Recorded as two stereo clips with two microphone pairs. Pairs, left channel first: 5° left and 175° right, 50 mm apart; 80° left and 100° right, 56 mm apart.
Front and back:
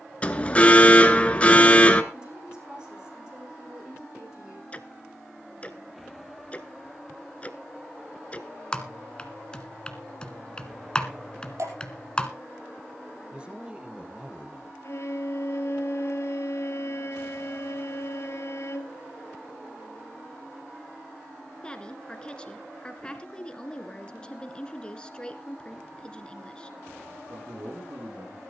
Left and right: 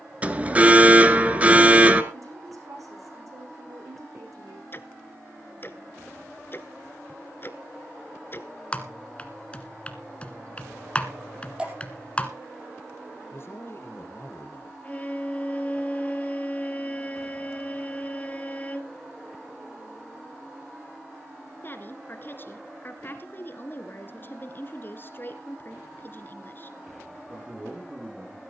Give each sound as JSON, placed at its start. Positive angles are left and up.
{"t": 0.2, "sound": "an alarm", "azimuth_deg": -45, "distance_m": 1.2}
{"t": 2.1, "sound": "a woman speaking", "azimuth_deg": -100, "distance_m": 8.0}
{"t": 4.7, "sound": "ticking", "azimuth_deg": 55, "distance_m": 1.1}
{"t": 8.7, "sound": "typing on a keyboard", "azimuth_deg": 50, "distance_m": 1.5}
{"t": 11.6, "sound": "dripping", "azimuth_deg": -170, "distance_m": 5.0}
{"t": 13.3, "sound": "a man speaking", "azimuth_deg": 120, "distance_m": 3.5}
{"t": 14.8, "sound": "a violin", "azimuth_deg": 20, "distance_m": 1.3}
{"t": 21.6, "sound": "a woman speaking", "azimuth_deg": 65, "distance_m": 1.9}
{"t": 27.3, "sound": "a man speaking", "azimuth_deg": -175, "distance_m": 4.5}